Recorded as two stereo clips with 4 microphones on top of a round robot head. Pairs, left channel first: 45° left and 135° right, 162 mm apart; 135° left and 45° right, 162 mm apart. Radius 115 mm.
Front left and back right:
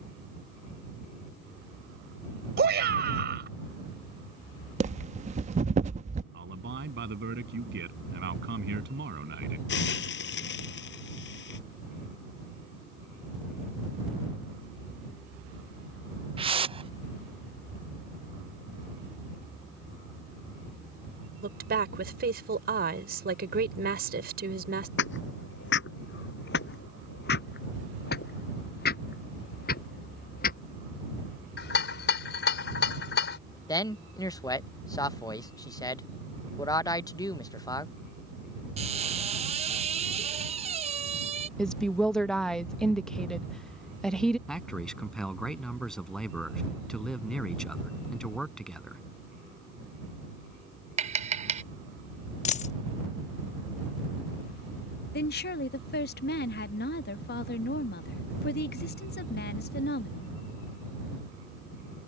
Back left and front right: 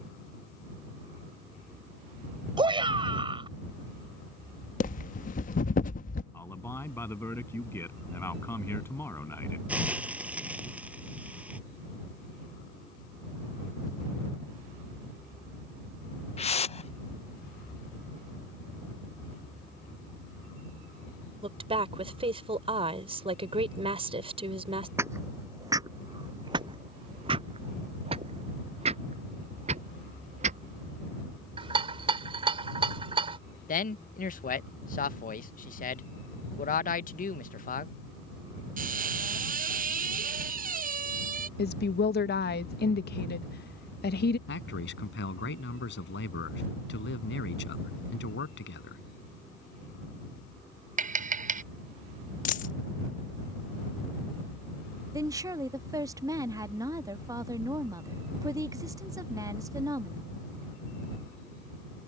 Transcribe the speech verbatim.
I'll abide by the verdict you get, and I'll come here tomorrow night. Looked back with faithful eyes, like a great mastiff to his master. Then, in her sweet, soft voice, she said, "What ought I to do, Mister Fogg?" His bewildered eyes indicated that he did. Factories compel great numbers of laborers to live near each other and to work together. Then surely the first man had neither father nor mother, for the existence of man is phenomenal.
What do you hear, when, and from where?
2.6 s a shout: 105° right
4.8 s breathing: 175° left
6.3 s a man speaking: 150° right
9.7 s a hiss: 35° left
16.4 s a whoosh: 175° left
21.4 s a woman speaking: 100° right
25.0 s footsteps: 30° left; by 30.6 s 5° left
31.6 s a rattle: 15° left
33.7 s a man speaking: 110° left
38.8 s a squeak: 80° right
41.6 s a woman speaking: 130° left
44.5 s a man speaking: 130° left
51.0 s tapping: 85° right
52.5 s a dropped coin: 90° left
55.1 s a woman speaking: 25° left